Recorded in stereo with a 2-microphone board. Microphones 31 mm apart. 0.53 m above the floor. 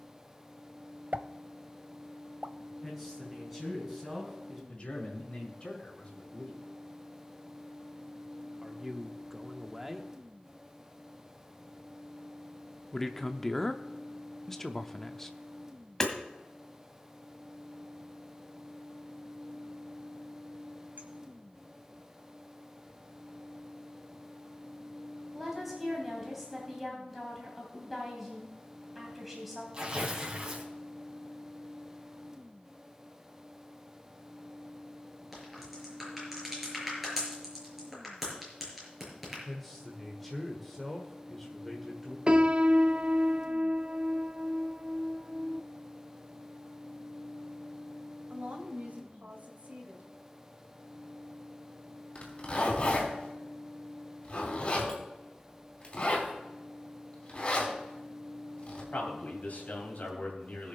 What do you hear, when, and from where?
1.1 s a pop: 65° right (ahead or behind), 0.5 m
2.8 s a man speaking: 5° right (ahead or behind), 6 m
4.7 s a man speaking: 40° left (ahead or behind), 3.5 m
8.6 s a man speaking: 10° right (ahead or behind), 1.0 m
12.9 s a man speaking: 10° left (ahead or behind), 0.8 m
16.0 s hammering: 15° left (ahead or behind), 1.8 m
21.0 s a clink: 75° right (ahead or behind), 1.7 m
25.3 s a woman speaking: 5° right (ahead or behind), 3 m
29.7 s tearing paper: 30° right (ahead or behind), 3 m
35.3 s a crack: 5° right (ahead or behind), 5.5 m
39.5 s a man speaking: 5° left (ahead or behind), 1.5 m
42.3 s a piano: 35° right (ahead or behind), 0.5 m
48.3 s a woman speaking: 55° right (ahead or behind), 3 m
52.1 s a zipper: 30° left (ahead or behind), 4 m
58.9 s a man speaking: 60° left (ahead or behind), 3.5 m